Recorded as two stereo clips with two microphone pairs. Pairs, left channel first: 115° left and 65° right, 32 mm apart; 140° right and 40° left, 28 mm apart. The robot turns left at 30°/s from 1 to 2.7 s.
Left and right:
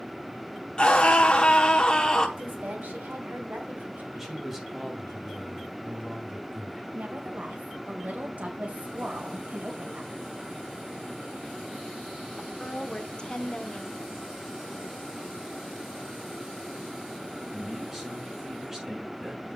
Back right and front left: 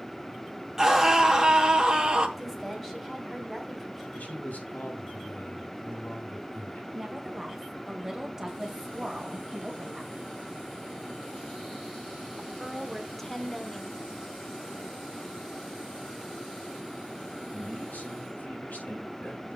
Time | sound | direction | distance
0.8 | a scream | 105° left | 0.9 m
2.4 | a woman speaking | 45° right | 3 m
4.1 | a man speaking | 145° right | 2.5 m
6.9 | a woman speaking | 35° right | 2.5 m
12.4 | a woman speaking | 150° left | 1.2 m
17.5 | a man speaking | 140° right | 5.5 m